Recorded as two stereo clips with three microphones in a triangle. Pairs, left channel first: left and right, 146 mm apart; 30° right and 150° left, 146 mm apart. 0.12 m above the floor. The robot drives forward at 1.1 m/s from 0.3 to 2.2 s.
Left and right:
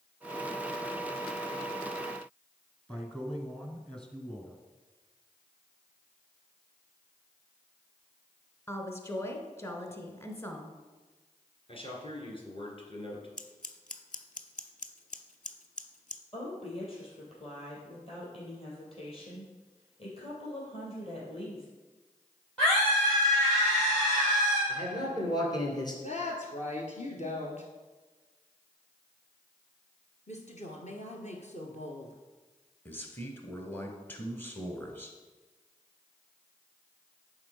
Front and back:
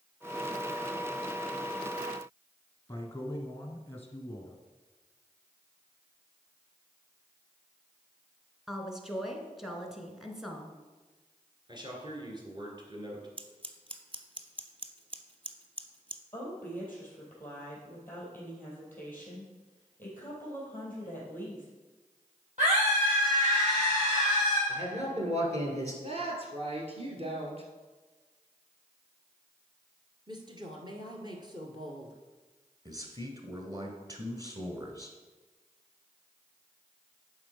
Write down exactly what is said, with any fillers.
By going on as you will. Uh, was joy, jollity, and song. I shall here use the word to denote. Oh, Beatrice replied without any hesitation. A couple of hundred at least. I have not been walking in his... That's right, you don't. Mister John, may I make so bold? His feet were like two swords.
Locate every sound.
2.9 s a man speaking: 15° left, 1.2 m
8.7 s a woman speaking: 70° left, 1.1 m
11.7 s a man speaking: 115° left, 2 m
13.4 s scissors: 105° left, 0.6 m
16.3 s a woman speaking: 45° left, 3 m
22.6 s a scream: 175° left, 4 m
24.7 s a man speaking: 140° left, 2.5 m
26.0 s a woman speaking: 115° left, 2 m
30.3 s a woman speaking: 100° left, 1.7 m
32.9 s a man speaking: 150° left, 1.4 m